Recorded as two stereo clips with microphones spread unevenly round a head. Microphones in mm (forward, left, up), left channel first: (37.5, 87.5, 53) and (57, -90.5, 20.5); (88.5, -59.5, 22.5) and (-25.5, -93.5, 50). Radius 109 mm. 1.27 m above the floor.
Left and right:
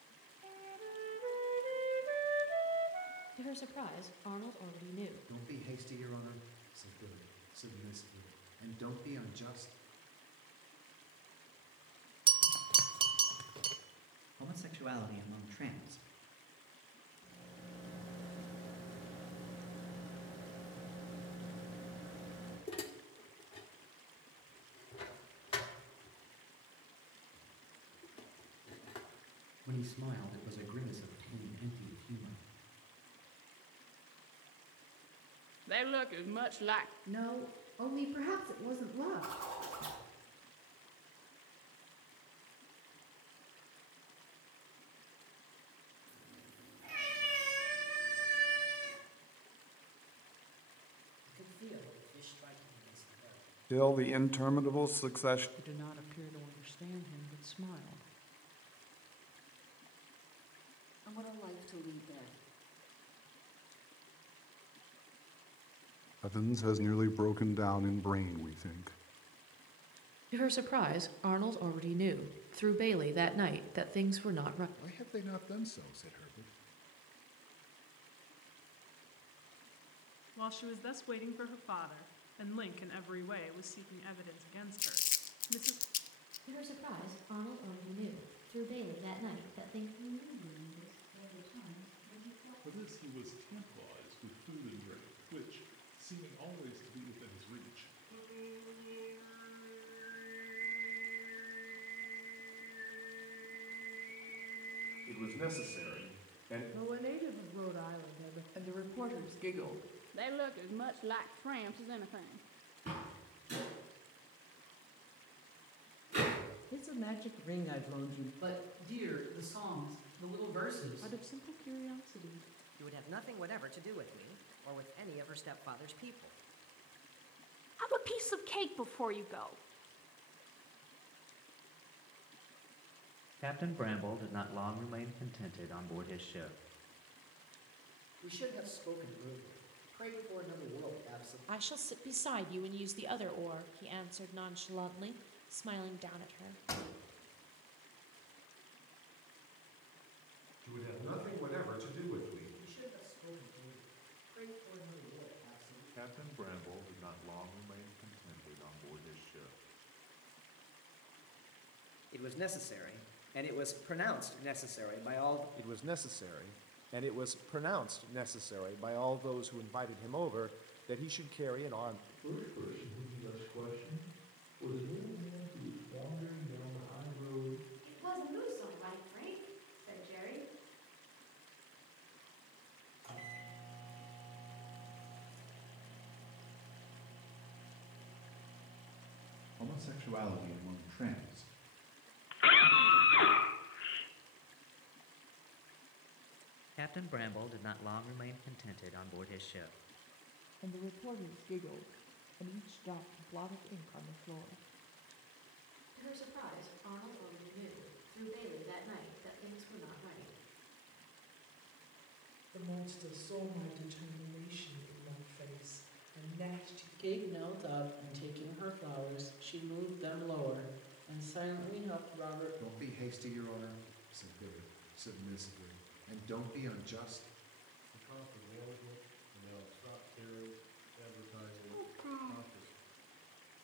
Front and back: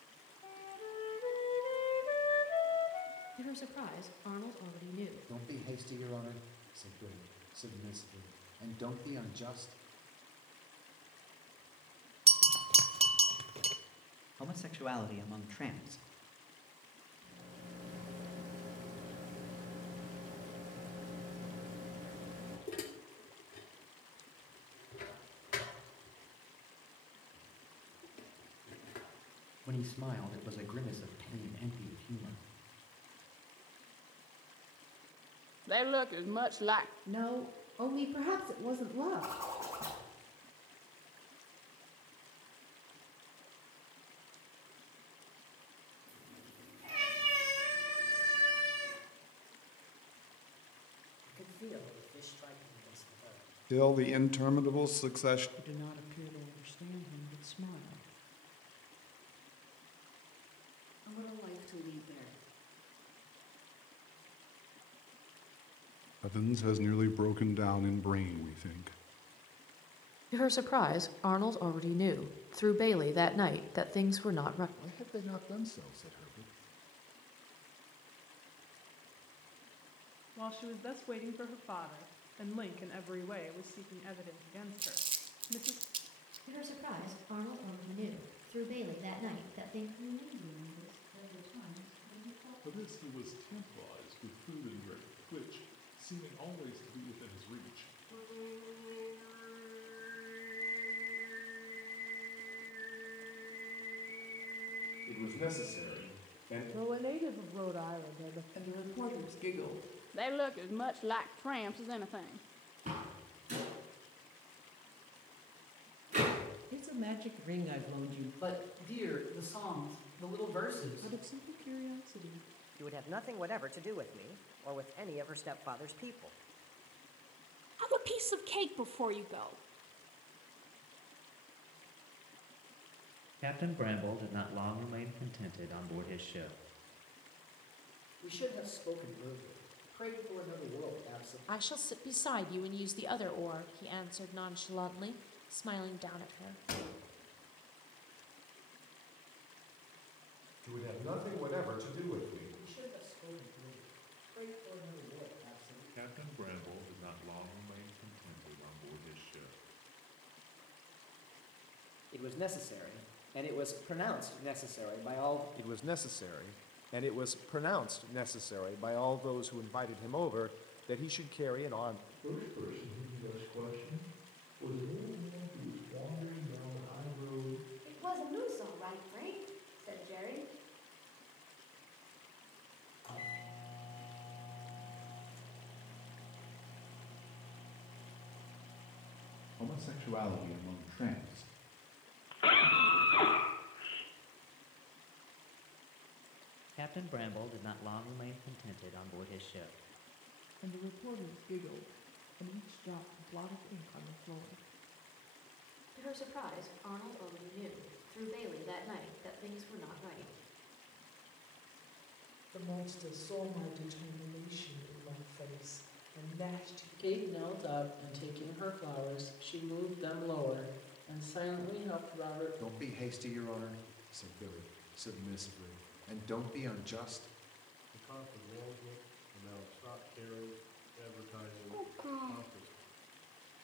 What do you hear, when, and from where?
0.4 s a flute: 25° right, 1.7 m
3.4 s a woman speaking: 40° left, 1.5 m
5.3 s a man speaking: 110° right, 2.5 m
12.3 s a bell: 130° right, 0.8 m
14.4 s a man speaking: 65° right, 2.5 m
17.2 s a rattle: 165° right, 6 m
22.7 s dishes clattering: 40° left, 2 m
29.6 s a man speaking: 65° right, 2.5 m
35.7 s a woman speaking: 100° right, 0.7 m
37.1 s a woman speaking: 115° right, 1.4 m
39.2 s a zipper: 100° right, 5.5 m
46.1 s a cat meowing: 135° right, 10 m
51.3 s a man speaking: 45° right, 3.5 m
53.7 s a man speaking: 20° left, 0.8 m
55.6 s a woman speaking: 10° left, 1.5 m
61.0 s a woman speaking: 30° left, 2 m
66.2 s a man speaking: 20° left, 0.6 m
70.3 s a woman speaking: 45° right, 1.1 m
74.8 s a man speaking: 65° left, 1.0 m
80.4 s a woman speaking: 95° left, 0.9 m
84.8 s crumpling: 140° left, 0.6 m
86.5 s a woman speaking: 145° right, 1.8 m
90.0 s a woman speaking: 135° right, 9 m
92.6 s a man speaking: 35° right, 1.7 m
98.1 s singing: 40° right, 4.5 m
105.1 s a man speaking: 10° left, 3 m
106.7 s a woman speaking: 105° right, 1.0 m
108.5 s a woman speaking: straight ahead, 3 m
110.1 s a woman speaking: 70° right, 0.6 m
112.8 s a door slam: 145° right, 9.5 m
116.7 s a woman speaking: 175° left, 1.2 m
118.4 s a man speaking: 55° right, 4 m
121.0 s a woman speaking: straight behind, 1.5 m
122.8 s a man speaking: 90° right, 0.9 m
127.8 s a woman speaking: 170° right, 0.6 m
133.4 s a man speaking: 165° right, 1.1 m
138.2 s a man speaking: 20° right, 4 m
141.5 s a woman speaking: 30° right, 1.4 m
146.7 s a pop: 30° left, 3 m
150.6 s a man speaking: 110° right, 4.5 m
152.6 s a man speaking: 115° right, 5.5 m
155.9 s a man speaking: 160° right, 1.5 m
162.1 s a man speaking: 65° left, 1.3 m
165.6 s a man speaking: 25° right, 0.7 m
172.1 s a man speaking: 150° right, 4 m
177.8 s a woman speaking: 100° right, 6 m
183.0 s a microwave: 25° right, 2.5 m
189.6 s a man speaking: 25° right, 2.5 m
192.3 s a scream: 75° left, 1.2 m
196.8 s a man speaking: 65° left, 0.7 m
200.6 s a woman speaking: 40° left, 0.9 m
205.9 s a woman speaking: 70° right, 5 m
212.5 s a woman speaking: 45° right, 5.5 m
217.0 s a woman speaking: 30° right, 4 m
222.6 s a man speaking: 70° right, 3 m
227.9 s a man speaking: 60° right, 4 m
231.7 s a child speaking: 110° right, 0.9 m